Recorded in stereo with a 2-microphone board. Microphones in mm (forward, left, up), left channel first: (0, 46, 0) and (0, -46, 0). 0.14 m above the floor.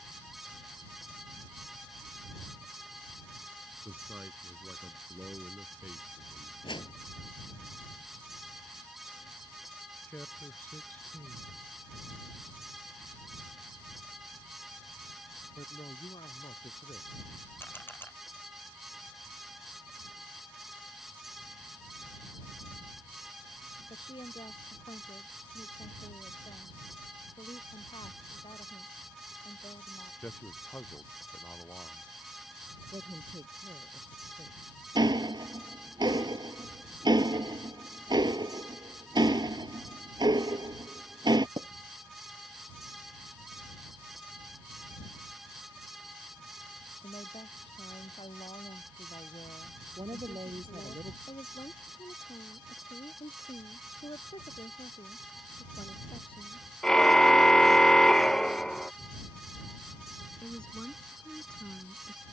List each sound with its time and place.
3.9 s a man speaking: 20° right (ahead or behind)
6.6 s a whoosh: 65° left (ahead or behind)
10.1 s a man speaking: 20° left (ahead or behind)
15.6 s a man speaking: 70° left (ahead or behind)
17.6 s a camera shutter: 20° left (ahead or behind)
23.9 s a woman speaking: 60° left (ahead or behind)
30.2 s a man speaking: 20° left (ahead or behind)
32.9 s a woman speaking: 50° right (ahead or behind)
35.0 s ticking: 55° right (ahead or behind)
41.6 s tapping: 70° right (ahead or behind)
47.0 s a woman speaking: 85° left
50.0 s a woman speaking: 65° right (ahead or behind)
51.3 s a woman speaking: 70° left (ahead or behind)
56.8 s a car horn: 5° left (ahead or behind)
60.4 s a woman speaking: 10° left (ahead or behind)